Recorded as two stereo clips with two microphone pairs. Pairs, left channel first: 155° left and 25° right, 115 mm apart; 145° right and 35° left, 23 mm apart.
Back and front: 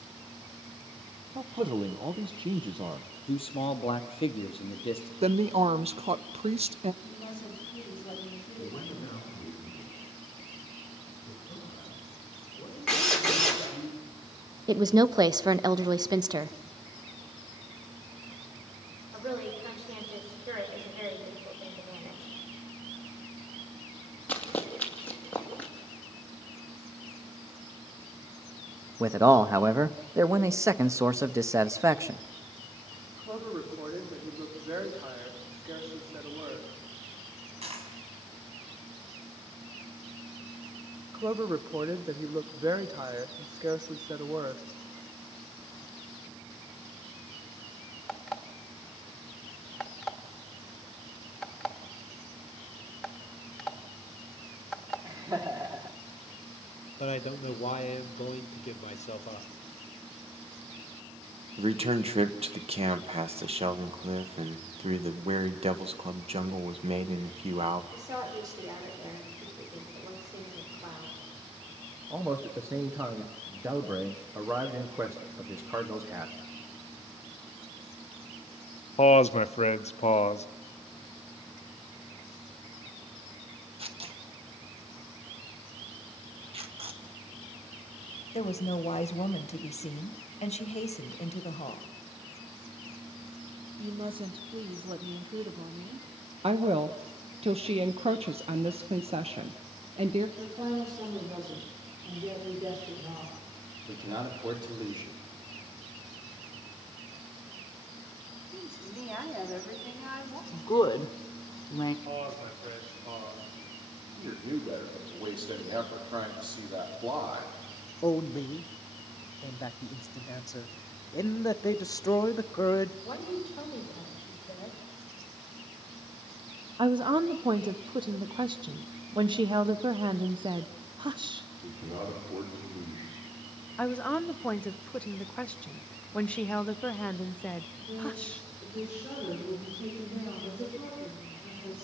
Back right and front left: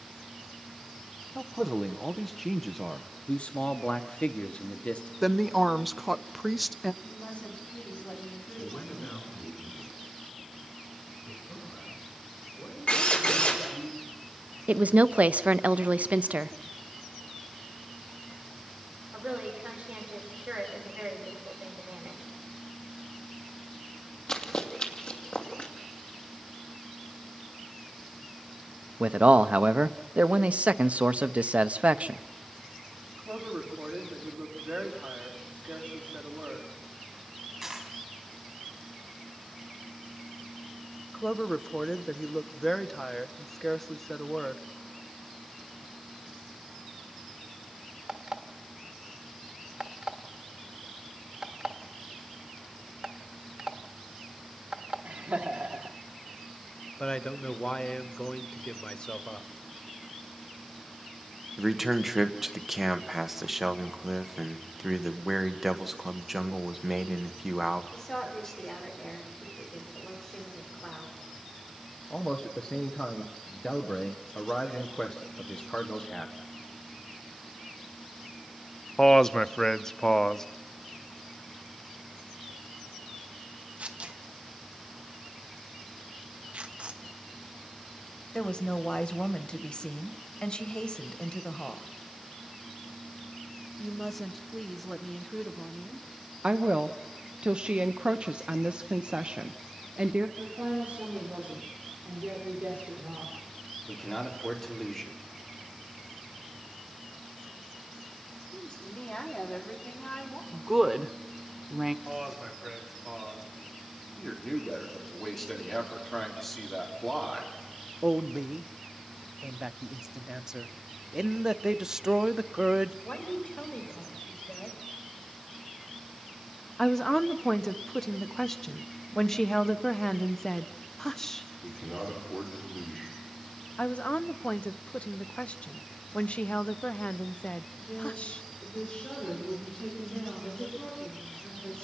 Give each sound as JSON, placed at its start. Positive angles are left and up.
{"t": 1.4, "sound": "a man speaking", "azimuth_deg": -65, "distance_m": 0.9}
{"t": 3.3, "sound": "a man speaking", "azimuth_deg": -175, "distance_m": 1.0}
{"t": 5.2, "sound": "a woman speaking", "azimuth_deg": -55, "distance_m": 0.6}
{"t": 7.0, "sound": "a woman speaking", "azimuth_deg": -165, "distance_m": 4.0}
{"t": 8.6, "sound": "a man speaking", "azimuth_deg": -160, "distance_m": 9.0}
{"t": 12.9, "sound": "a drill", "azimuth_deg": -125, "distance_m": 4.5}
{"t": 14.7, "sound": "a woman speaking", "azimuth_deg": 25, "distance_m": 0.5}
{"t": 19.1, "sound": "a woman speaking", "azimuth_deg": -5, "distance_m": 6.5}
{"t": 24.3, "sound": "running footsteps", "azimuth_deg": -140, "distance_m": 2.0}
{"t": 29.0, "sound": "a man speaking", "azimuth_deg": 35, "distance_m": 0.7}
{"t": 33.2, "sound": "a woman speaking", "azimuth_deg": 5, "distance_m": 4.0}
{"t": 37.6, "sound": "a dropped coin", "azimuth_deg": -40, "distance_m": 3.0}
{"t": 41.1, "sound": "a woman speaking", "azimuth_deg": -75, "distance_m": 0.9}
{"t": 48.1, "sound": "an alarm clock", "azimuth_deg": 70, "distance_m": 1.2}
{"t": 55.0, "sound": "laughter", "azimuth_deg": 25, "distance_m": 1.5}
{"t": 57.0, "sound": "a man speaking", "azimuth_deg": 160, "distance_m": 1.0}
{"t": 61.6, "sound": "a man speaking", "azimuth_deg": -50, "distance_m": 1.3}
{"t": 67.9, "sound": "a woman speaking", "azimuth_deg": -85, "distance_m": 5.5}
{"t": 72.1, "sound": "a man speaking", "azimuth_deg": -95, "distance_m": 1.3}
{"t": 79.0, "sound": "a man speaking", "azimuth_deg": 140, "distance_m": 0.6}
{"t": 83.8, "sound": "tearing paper", "azimuth_deg": 5, "distance_m": 1.4}
{"t": 88.3, "sound": "a woman speaking", "azimuth_deg": 165, "distance_m": 1.4}
{"t": 93.8, "sound": "a woman speaking", "azimuth_deg": -65, "distance_m": 1.0}
{"t": 96.4, "sound": "a woman speaking", "azimuth_deg": -10, "distance_m": 0.8}
{"t": 100.4, "sound": "a woman speaking", "azimuth_deg": 25, "distance_m": 6.0}
{"t": 103.9, "sound": "a man speaking", "azimuth_deg": -80, "distance_m": 4.5}
{"t": 108.5, "sound": "a woman speaking", "azimuth_deg": -110, "distance_m": 4.0}
{"t": 110.5, "sound": "a woman speaking", "azimuth_deg": 110, "distance_m": 0.8}
{"t": 112.0, "sound": "a man speaking", "azimuth_deg": -50, "distance_m": 4.0}
{"t": 114.2, "sound": "a man speaking", "azimuth_deg": -75, "distance_m": 3.5}
{"t": 118.0, "sound": "a man speaking", "azimuth_deg": 95, "distance_m": 0.5}
{"t": 123.0, "sound": "a woman speaking", "azimuth_deg": -160, "distance_m": 3.5}
{"t": 126.8, "sound": "a woman speaking", "azimuth_deg": -75, "distance_m": 0.6}
{"t": 131.6, "sound": "a man speaking", "azimuth_deg": -65, "distance_m": 4.0}
{"t": 133.8, "sound": "a woman speaking", "azimuth_deg": -130, "distance_m": 0.7}
{"t": 137.8, "sound": "a woman speaking", "azimuth_deg": -105, "distance_m": 6.5}